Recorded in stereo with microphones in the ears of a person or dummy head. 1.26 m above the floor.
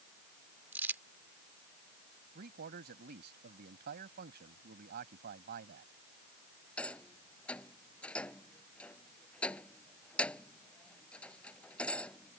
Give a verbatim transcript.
Three quarters at least of the entire function will be occupied by that.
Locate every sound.
0.7 s crumpling: 10° right (ahead or behind)
2.4 s a man speaking: 50° right (ahead or behind)
6.8 s a rattle: 10° left (ahead or behind)